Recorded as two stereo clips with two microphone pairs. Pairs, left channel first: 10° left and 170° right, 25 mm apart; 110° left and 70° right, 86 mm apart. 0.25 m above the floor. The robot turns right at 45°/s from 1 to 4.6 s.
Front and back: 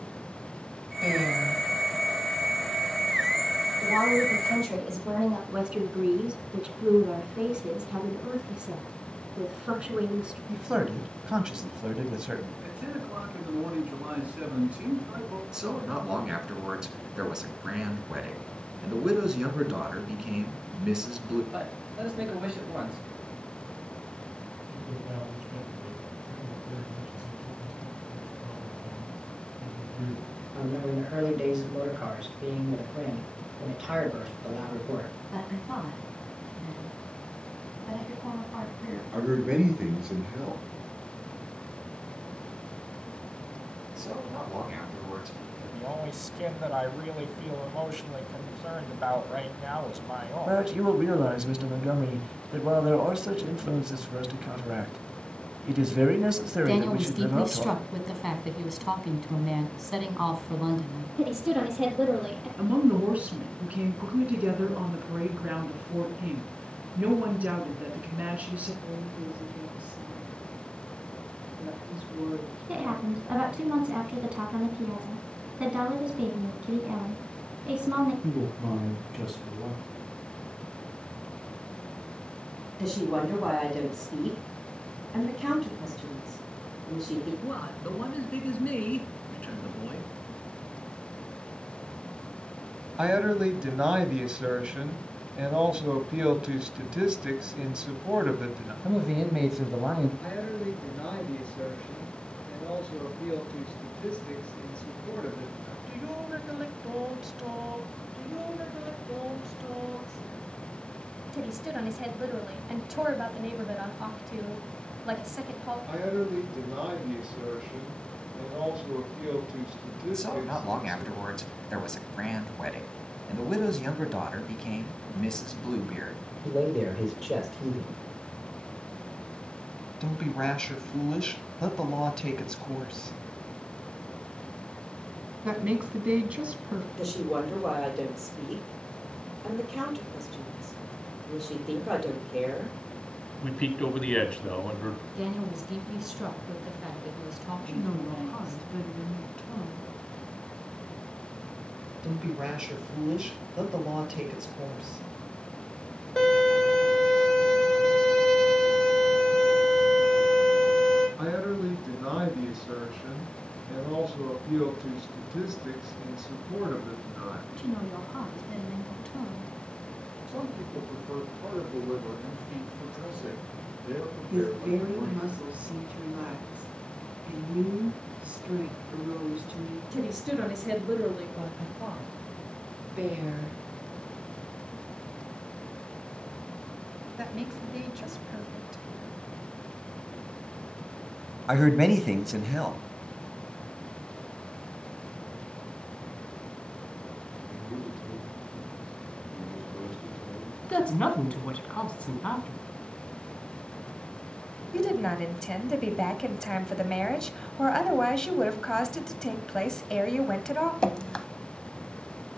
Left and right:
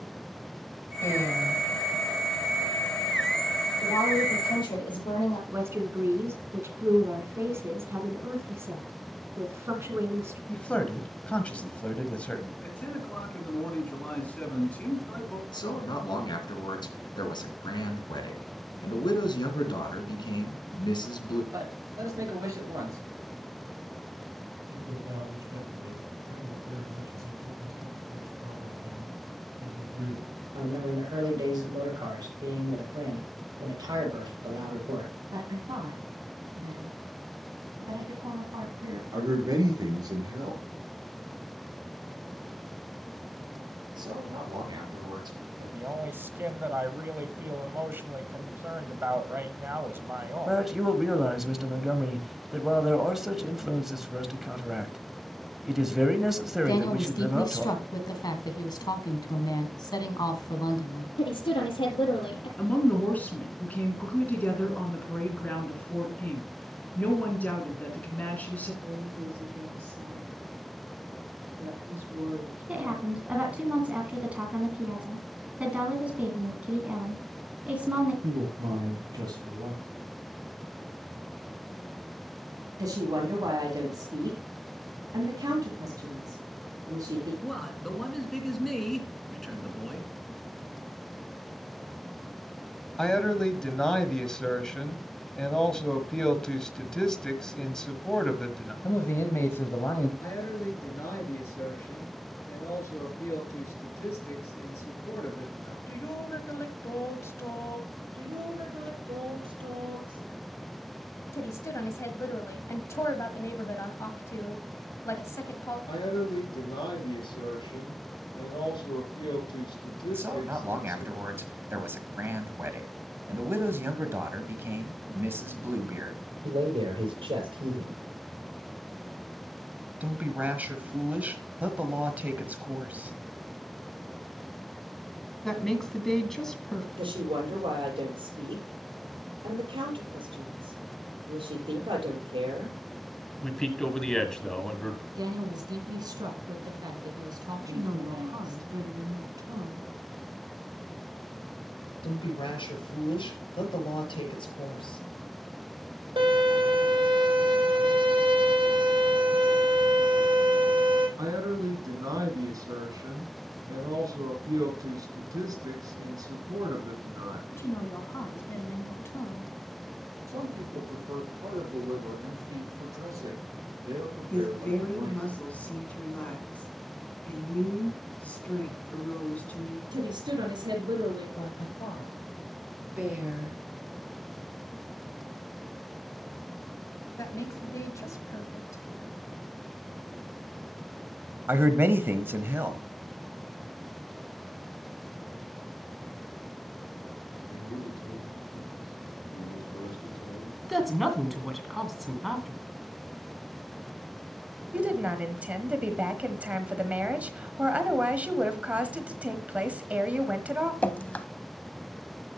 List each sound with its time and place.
1.0 s a woman speaking: 95° left, 1.8 m; by 1.7 s 125° left, 1.8 m
3.8 s a woman speaking: 50° left, 5.5 m; by 5.4 s 85° left, 5.5 m
5.5 s a woman speaking: 125° right, 2.5 m
10.5 s a man speaking: 175° left, 1.4 m
12.6 s a man speaking: 175° right, 3 m
15.5 s a man speaking: 130° left, 2.5 m
21.5 s a man speaking: 120° right, 5.5 m
24.7 s a man speaking: 125° right, 8 m
30.5 s a man speaking: 105° right, 6.5 m
35.3 s a woman speaking: 60° right, 1.6 m
39.1 s a man speaking: 110° right, 4.5 m
43.9 s a man speaking: 100° right, 5 m
45.7 s a man speaking: 70° right, 1.0 m
50.5 s a man speaking: 150° right, 1.2 m
56.6 s a woman speaking: 95° left, 2.0 m
61.2 s a woman speaking: 115° left, 6 m
62.6 s a woman speaking: straight behind, 3 m
68.8 s a woman speaking: 130° right, 5 m
72.7 s a woman speaking: 140° right, 2 m
78.2 s a man speaking: 80° right, 2 m
82.8 s a woman speaking: 70° right, 2.5 m
87.4 s a man speaking: 20° left, 2.5 m
93.0 s a man speaking: 170° right, 1.3 m
98.8 s a man speaking: 120° left, 1.0 m
100.2 s a man speaking: 55° left, 3.5 m
105.9 s a woman speaking: 135° left, 1.4 m
108.1 s a woman speaking: 75° right, 7 m
111.3 s a woman speaking: 120° left, 1.1 m
115.9 s a man speaking: 125° left, 4.5 m
120.1 s a man speaking: 35° right, 1.6 m
126.4 s a man speaking: 80° right, 7 m
130.0 s a woman speaking: 15° right, 1.3 m
135.4 s a woman speaking: 165° right, 1.9 m
137.0 s a woman speaking: 80° right, 6.5 m
143.4 s a man speaking: 30° left, 1.5 m
145.2 s a woman speaking: 100° right, 3 m
147.6 s a woman speaking: 35° right, 2 m
152.0 s a woman speaking: 125° left, 6 m
156.2 s a violin: 60° right, 1.9 m
161.2 s a man speaking: 105° right, 2.5 m
167.5 s a woman speaking: 55° left, 2.5 m
170.3 s a man speaking: 120° right, 5.5 m
174.3 s a woman speaking: straight behind, 2.5 m
179.9 s a woman speaking: 95° right, 4 m
181.4 s a woman speaking: 110° left, 6.5 m
183.0 s a woman speaking: 135° right, 4.5 m
187.2 s a woman speaking: 115° left, 1.7 m
191.5 s a man speaking: 75° right, 1.0 m
197.3 s a man speaking: 90° left, 5.5 m
200.6 s a woman speaking: 20° left, 2 m
204.7 s a woman speaking: 20° right, 1.2 m
210.8 s dripping: 45° left, 0.6 m